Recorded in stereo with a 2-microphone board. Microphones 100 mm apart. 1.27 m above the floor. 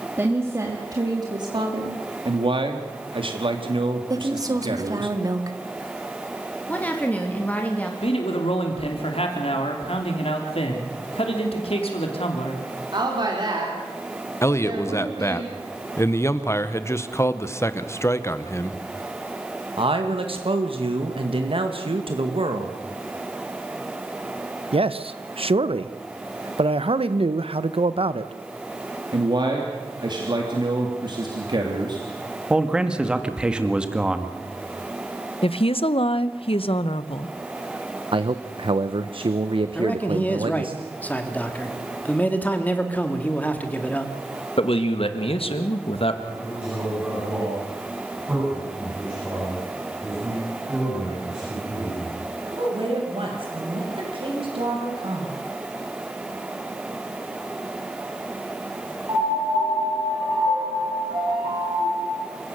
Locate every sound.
0.2 s a woman speaking: 20° right (ahead or behind), 2 m; by 2.0 s 60° right (ahead or behind), 2.5 m
2.2 s a man speaking: 60° right (ahead or behind), 2.5 m
4.1 s a woman speaking: 35° right (ahead or behind), 2 m
6.7 s a woman speaking: 15° left (ahead or behind), 2.5 m
8.0 s a man speaking: 75° left (ahead or behind), 3 m
12.9 s a woman speaking: 45° right (ahead or behind), 4.5 m
14.4 s a man speaking: 25° left (ahead or behind), 1.1 m
19.8 s a man speaking: 65° right (ahead or behind), 2 m
24.7 s a man speaking: 70° right (ahead or behind), 0.9 m
29.1 s a man speaking: 50° right (ahead or behind), 3 m
32.5 s a man speaking: 10° right (ahead or behind), 1.5 m
35.4 s a woman speaking: 65° left (ahead or behind), 0.8 m
38.1 s a man speaking: 60° right (ahead or behind), 0.8 m
39.8 s a man speaking: 15° left (ahead or behind), 2 m
44.6 s a man speaking: 70° left (ahead or behind), 1.9 m
46.3 s a man speaking: 15° right (ahead or behind), 9.5 m
52.5 s a woman speaking: 60° right (ahead or behind), 7 m
59.1 s a piano: 45° right (ahead or behind), 10 m